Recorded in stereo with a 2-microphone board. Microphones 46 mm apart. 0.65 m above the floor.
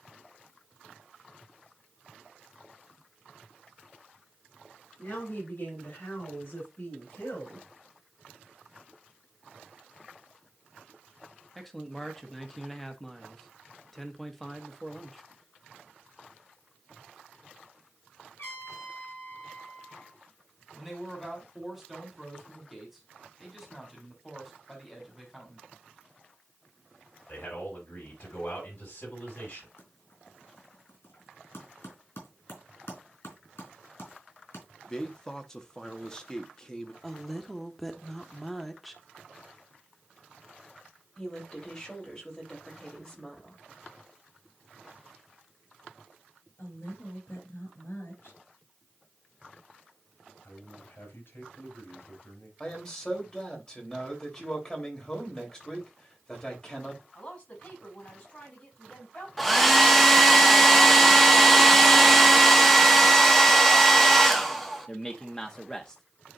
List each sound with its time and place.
5.0 s a woman speaking: 50° left (ahead or behind), 6.5 m; by 7.7 s 65° left (ahead or behind), 6.5 m
11.6 s a man speaking: 10° left (ahead or behind), 1.2 m
18.4 s a trumpet: 65° left (ahead or behind), 4.5 m
20.8 s a man speaking: 5° right (ahead or behind), 3 m
27.3 s a man speaking: 55° left (ahead or behind), 5.5 m
29.8 s typing on a keyboard: 75° left (ahead or behind), 4 m
34.9 s a man speaking: 15° left (ahead or behind), 1.0 m
37.0 s a woman speaking: 5° left (ahead or behind), 1.2 m
41.2 s a woman speaking: 20° left (ahead or behind), 3 m
46.6 s a woman speaking: 70° left (ahead or behind), 5 m
50.4 s a man speaking: 65° left (ahead or behind), 4.5 m
52.6 s a man speaking: 20° left (ahead or behind), 3 m
57.1 s a woman speaking: 30° left (ahead or behind), 4.5 m
59.4 s a hair dryer: 5° left (ahead or behind), 1.2 m
64.9 s a man speaking: 10° left (ahead or behind), 0.9 m